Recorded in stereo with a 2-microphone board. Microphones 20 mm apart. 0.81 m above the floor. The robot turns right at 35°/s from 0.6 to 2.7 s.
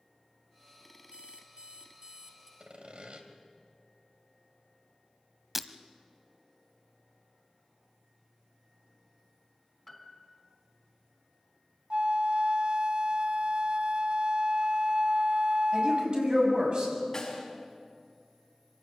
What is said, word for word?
And you can do your worst.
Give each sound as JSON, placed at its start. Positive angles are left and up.
{"t": 1.1, "sound": "an alarm clock", "azimuth_deg": -65, "distance_m": 2.0}
{"t": 2.6, "sound": "sawing", "side_deg": -60, "distance_m": 2.0}
{"t": 5.5, "sound": "breaking glass", "side_deg": -5, "distance_m": 0.9}
{"t": 9.9, "sound": "a piano", "side_deg": 0, "distance_m": 1.8}
{"t": 11.9, "sound": "a flute", "side_deg": -50, "distance_m": 0.5}
{"t": 15.7, "sound": "a woman speaking", "side_deg": -50, "distance_m": 6.5}
{"t": 17.1, "sound": "a snare drum", "side_deg": 25, "distance_m": 5.0}